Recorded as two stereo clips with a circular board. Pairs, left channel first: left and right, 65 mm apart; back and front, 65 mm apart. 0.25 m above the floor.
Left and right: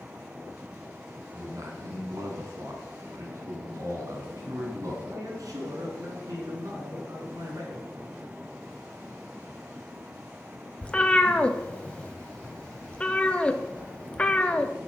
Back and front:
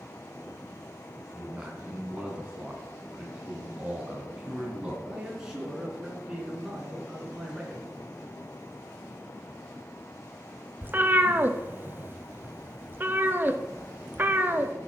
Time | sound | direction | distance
1.3 | a man speaking | 70° right | 3 m
5.0 | a man speaking | 80° right | 3 m
10.8 | a cat meowing | 30° left | 0.5 m